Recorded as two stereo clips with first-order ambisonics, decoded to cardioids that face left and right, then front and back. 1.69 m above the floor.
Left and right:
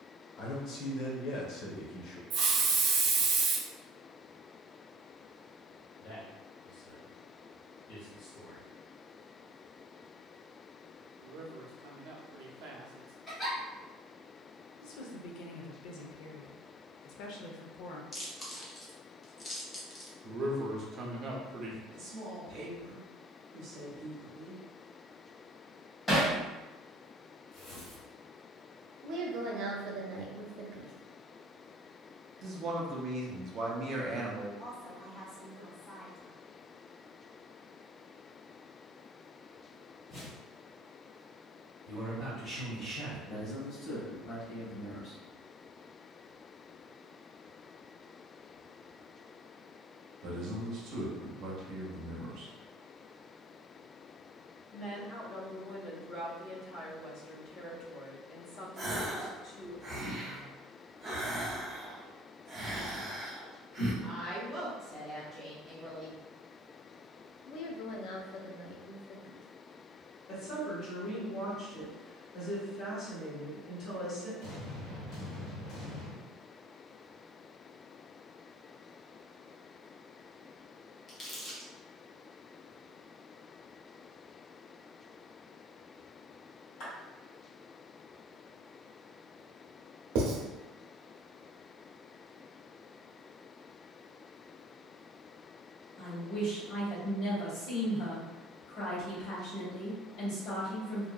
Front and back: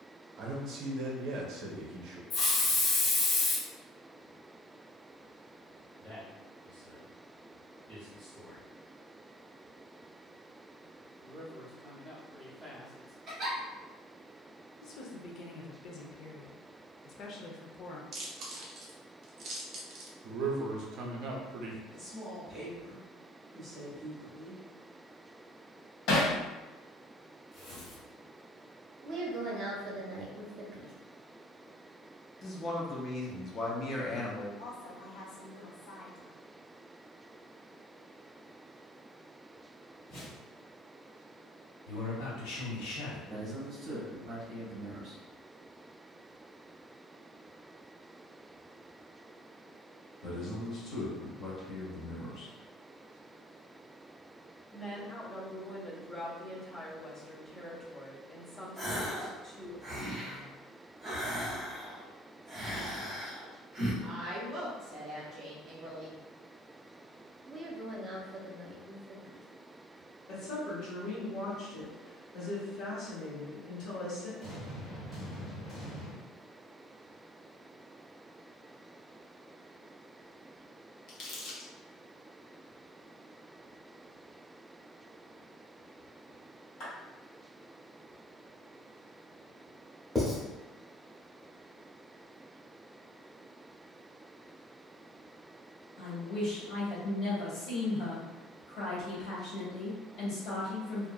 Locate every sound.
0.4 s a man speaking: 135° left, 0.7 m
2.3 s a hiss: 60° right, 0.6 m
6.0 s a man speaking: 70° left, 1.7 m
11.2 s a man speaking: 95° right, 0.6 m
13.3 s a giggle: 170° left, 1.2 m
14.8 s a woman speaking: 55° left, 0.5 m
18.1 s chewing: 150° left, 0.5 m
20.2 s a man speaking: 150° right, 0.5 m
21.9 s a woman speaking: 95° right, 1.0 m
26.1 s hammering: 10° left, 0.8 m
27.5 s tearing paper: 55° left, 1.8 m
29.0 s a woman speaking: 130° right, 0.7 m
32.4 s a man speaking: 50° right, 0.5 m
34.6 s a woman speaking: 30° left, 1.2 m
40.1 s a whoosh: 25° left, 1.8 m
41.9 s a man speaking: 10° left, 1.3 m
43.3 s a man speaking: 135° left, 1.2 m
50.2 s a man speaking: 60° right, 0.8 m
54.7 s a woman speaking: 65° left, 1.4 m
58.8 s a gasp: 125° right, 0.9 m
64.0 s a woman speaking: 160° right, 0.6 m
67.5 s a woman speaking: 110° left, 0.5 m
70.3 s a woman speaking: 50° left, 1.5 m
74.4 s an explosion: 75° left, 1.7 m
81.1 s crumpling: 30° left, 0.7 m
86.8 s a clap: 50° left, 1.4 m
90.2 s writing: 95° right, 0.7 m
96.0 s a woman speaking: 50° left, 1.5 m